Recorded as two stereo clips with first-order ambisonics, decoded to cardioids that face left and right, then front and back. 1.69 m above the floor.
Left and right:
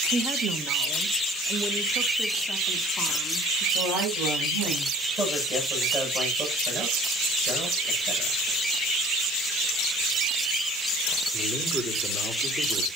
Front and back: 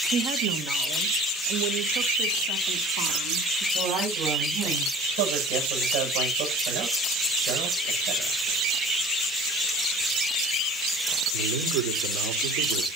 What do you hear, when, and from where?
0.1 s a woman speaking: 145° right, 1.5 m; by 3.6 s 175° left, 4.5 m
3.7 s a woman speaking: 155° right, 8.5 m
5.2 s a man speaking: 160° right, 10 m
11.3 s a man speaking: 165° right, 3.5 m